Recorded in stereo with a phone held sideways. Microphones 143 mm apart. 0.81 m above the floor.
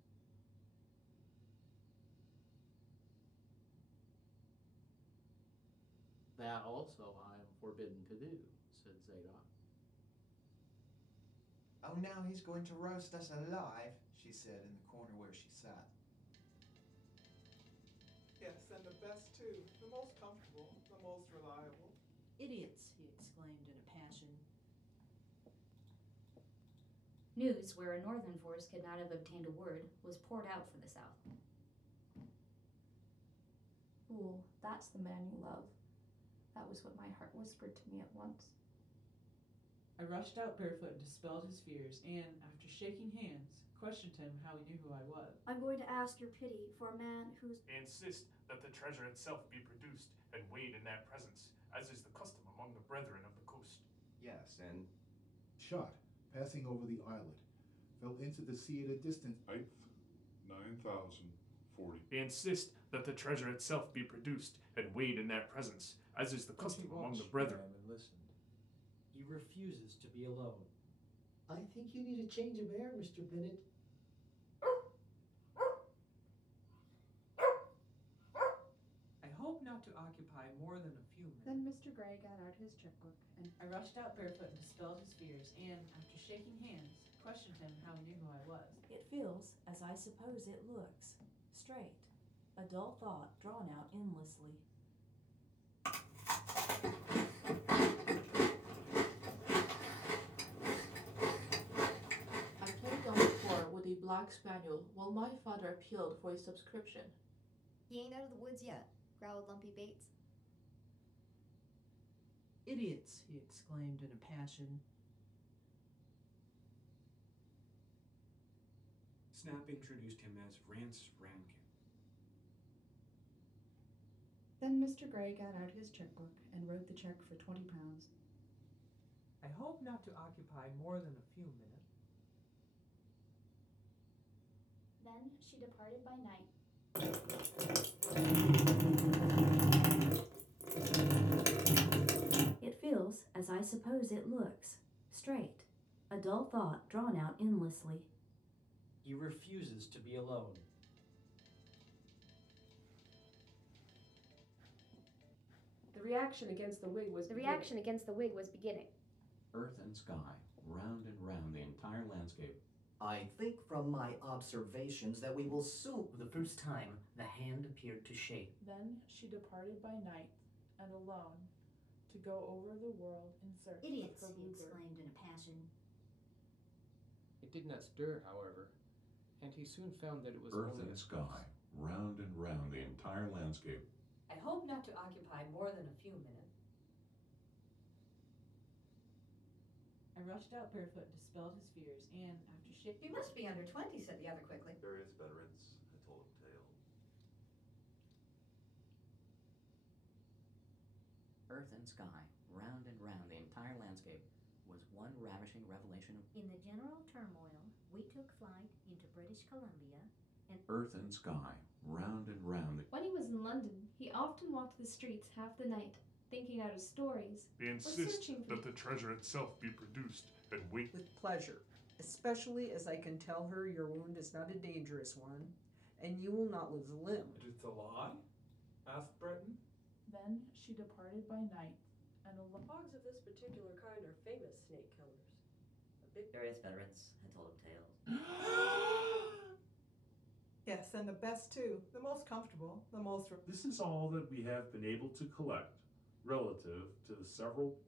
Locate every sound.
6.4 s a man speaking: 5° left (ahead or behind), 0.7 m
11.8 s a man speaking: 65° left (ahead or behind), 0.9 m
18.4 s a woman speaking: 5° left (ahead or behind), 1.8 m
22.4 s a woman speaking: 45° right (ahead or behind), 0.7 m
27.4 s a woman speaking: centre (ahead or behind), 1.0 m
34.1 s a woman speaking: 20° right (ahead or behind), 0.9 m
40.0 s a woman speaking: 30° right (ahead or behind), 0.8 m
45.5 s a woman speaking: 40° left (ahead or behind), 2 m
47.7 s a man speaking: centre (ahead or behind), 1.8 m
54.2 s a man speaking: 5° left (ahead or behind), 1.6 m
55.6 s a man speaking: 20° left (ahead or behind), 0.6 m
59.5 s a man speaking: 60° left (ahead or behind), 0.8 m
62.1 s a man speaking: centre (ahead or behind), 0.6 m
66.6 s a man speaking: 35° right (ahead or behind), 1.0 m
69.1 s a man speaking: 50° right (ahead or behind), 0.7 m
71.5 s a man speaking: 5° right (ahead or behind), 2 m
74.6 s a dog barking: 40° left (ahead or behind), 0.9 m
79.2 s a man speaking: 5° left (ahead or behind), 1.2 m
81.5 s a woman speaking: 30° left (ahead or behind), 1.5 m
83.6 s a woman speaking: 30° left (ahead or behind), 2.0 m
88.9 s a woman speaking: 45° right (ahead or behind), 0.8 m
95.8 s chewing: 20° left (ahead or behind), 1.1 m
102.6 s a woman speaking: 20° right (ahead or behind), 1.0 m
107.9 s a woman speaking: centre (ahead or behind), 0.5 m
112.7 s a woman speaking: centre (ahead or behind), 0.8 m
119.3 s a man speaking: 5° right (ahead or behind), 2 m
124.6 s a woman speaking: 55° right (ahead or behind), 0.8 m
129.4 s a man speaking: 20° left (ahead or behind), 0.6 m
135.0 s a woman speaking: 45° left (ahead or behind), 1.0 m
136.9 s dripping: 20° right (ahead or behind), 0.6 m
142.6 s a woman speaking: 10° right (ahead or behind), 0.7 m
149.0 s a man speaking: 35° left (ahead or behind), 1.7 m
155.9 s a woman speaking: 30° right (ahead or behind), 0.7 m
157.3 s a woman speaking: 10° right (ahead or behind), 0.5 m
159.5 s a man speaking: 25° left (ahead or behind), 0.7 m
163.0 s a man speaking: 15° right (ahead or behind), 1.0 m
166.1 s a man speaking: 15° left (ahead or behind), 1.0 m
168.6 s a woman speaking: 45° right (ahead or behind), 1.0 m
173.8 s a woman speaking: 20° left (ahead or behind), 1.0 m
177.4 s a man speaking: 40° right (ahead or behind), 0.5 m
180.5 s a man speaking: 10° right (ahead or behind), 1.7 m
184.3 s a man speaking: 45° left (ahead or behind), 2.0 m
190.2 s a woman speaking: 50° right (ahead or behind), 1.1 m
193.0 s a woman speaking: 40° left (ahead or behind), 2 m
194.8 s a man speaking: 30° left (ahead or behind), 1.8 m
201.5 s a man speaking: 20° right (ahead or behind), 0.7 m
206.3 s a woman speaking: 15° right (ahead or behind), 0.9 m
210.7 s a man speaking: 20° right (ahead or behind), 0.5 m
212.9 s a woman speaking: 50° left (ahead or behind), 1.0 m
217.6 s a man speaking: 5° right (ahead or behind), 0.5 m
220.9 s a woman speaking: 20° right (ahead or behind), 0.5 m
227.3 s a man speaking: 5° left (ahead or behind), 1.8 m
230.1 s a woman speaking: 10° left (ahead or behind), 1.0 m
232.7 s a woman speaking: 10° left (ahead or behind), 1.6 m
236.3 s a man speaking: 70° right (ahead or behind), 1.1 m
238.1 s a gasp: 25° right (ahead or behind), 0.9 m
240.7 s a woman speaking: 15° left (ahead or behind), 0.7 m
243.5 s a man speaking: 20° left (ahead or behind), 1.4 m